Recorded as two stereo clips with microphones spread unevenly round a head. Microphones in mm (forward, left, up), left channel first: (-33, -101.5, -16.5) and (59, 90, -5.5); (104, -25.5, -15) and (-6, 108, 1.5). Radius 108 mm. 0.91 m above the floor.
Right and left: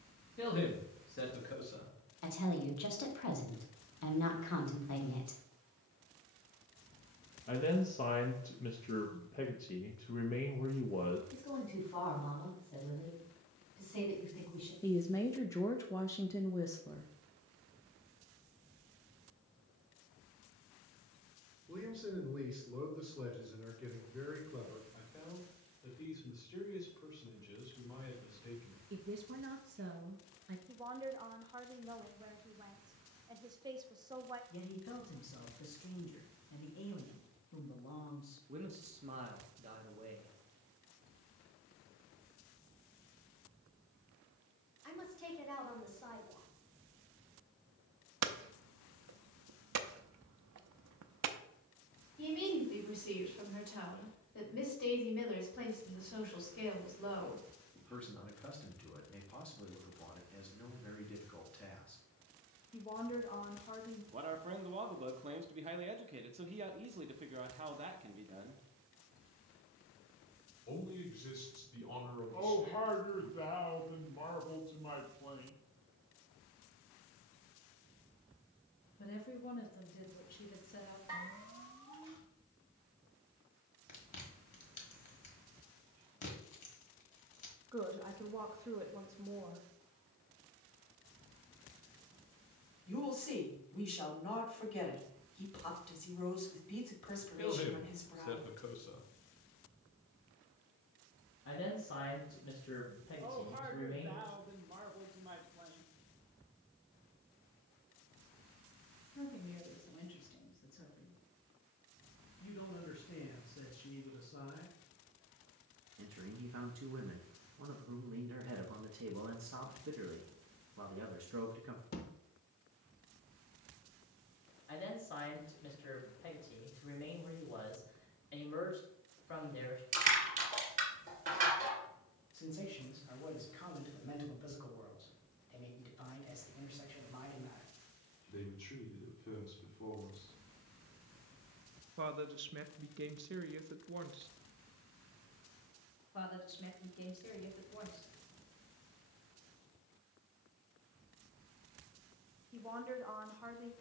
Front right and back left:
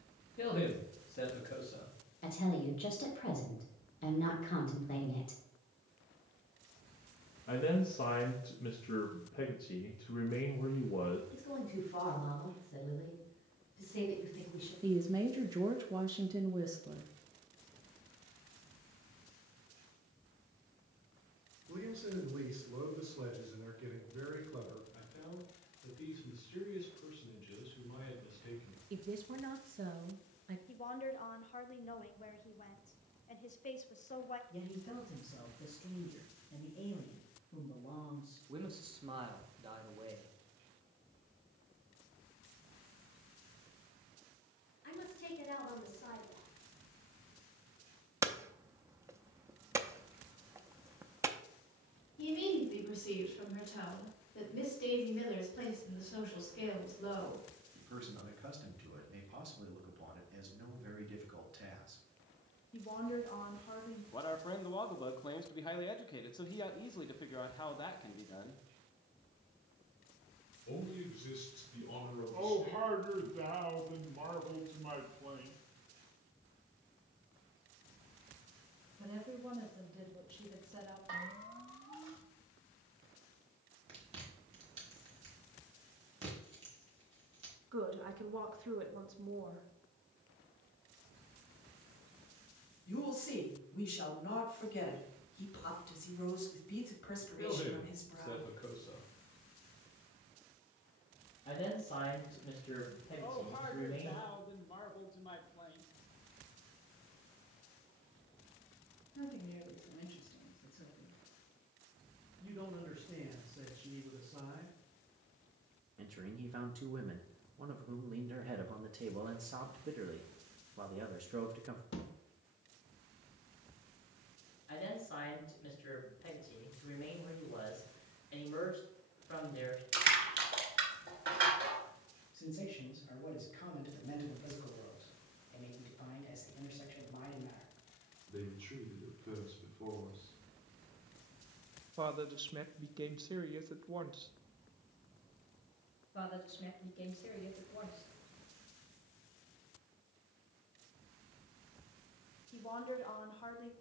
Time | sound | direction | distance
0.4 | a man speaking | 85° right | 1.8 m
2.2 | a woman speaking | 105° right | 1.5 m
7.5 | a man speaking | 70° right | 0.7 m
11.3 | a woman speaking | 55° right | 3 m
14.8 | a woman speaking | 170° right | 0.6 m
21.7 | a man speaking | 155° left | 3 m
24.9 | a man speaking | 40° right | 1.6 m
28.9 | a woman speaking | 100° left | 0.6 m
30.7 | a woman speaking | 10° right | 0.8 m
34.5 | a man speaking | 105° right | 1.2 m
38.5 | a man speaking | 90° left | 0.9 m
44.8 | a woman speaking | 45° right | 2 m
48.2 | hammering | 55° left | 0.6 m
52.2 | a woman speaking | 80° right | 3.5 m
57.8 | a man speaking | 160° left | 1.6 m
62.7 | a woman speaking | 75° right | 1.1 m
64.1 | a man speaking | 5° left | 0.6 m
70.7 | a man speaking | 70° right | 3 m
72.3 | a man speaking | 175° right | 1.3 m
79.0 | a woman speaking | 160° right | 1.3 m
81.1 | a bell | 135° left | 2.5 m
83.9 | chewing | 175° right | 1.4 m
87.7 | a woman speaking | 140° left | 1.1 m
92.9 | a woman speaking | 55° right | 2.5 m
97.4 | a man speaking | 120° right | 1.0 m
101.5 | a man speaking | 105° right | 1.4 m
103.2 | a man speaking | 5° right | 0.8 m
109.2 | a woman speaking | 90° right | 4 m
112.4 | a man speaking | 155° right | 1.1 m
116.0 | a man speaking | 85° left | 0.7 m
121.9 | a thud | 70° right | 0.9 m
124.7 | a man speaking | 80° right | 2.5 m
129.9 | crushing | 115° left | 2.5 m
132.3 | a man speaking | 95° right | 3 m
138.3 | a man speaking | 165° right | 1.5 m
142.0 | a woman speaking | 65° left | 0.5 m
146.1 | a woman speaking | 90° right | 2.0 m
152.5 | a woman speaking | 15° right | 0.9 m